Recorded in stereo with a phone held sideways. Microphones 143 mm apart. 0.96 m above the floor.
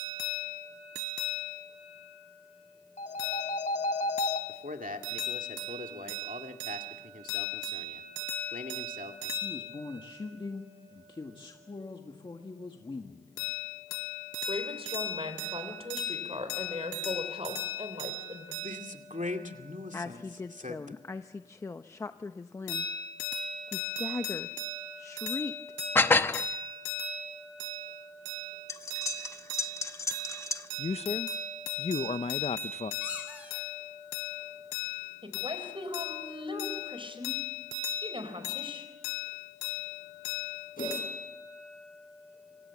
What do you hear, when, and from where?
3.0 s a phone ringing: 55° left (ahead or behind), 1.9 m
4.5 s a man speaking: 70° right (ahead or behind), 2.5 m
9.4 s a man speaking: 30° left (ahead or behind), 1.7 m
14.5 s a woman speaking: 40° right (ahead or behind), 3.5 m
18.6 s a man speaking: 60° right (ahead or behind), 2.5 m
19.9 s a woman speaking: 20° left (ahead or behind), 0.7 m
25.9 s dishes clattering: 15° left (ahead or behind), 0.8 m
28.7 s cutlery clinking: 20° left (ahead or behind), 1.3 m
30.8 s a man speaking: 45° left (ahead or behind), 0.7 m
33.0 s a squeak: 10° right (ahead or behind), 5.5 m
35.2 s a woman speaking: 35° right (ahead or behind), 4.5 m
40.8 s a whoosh: 75° left (ahead or behind), 10 m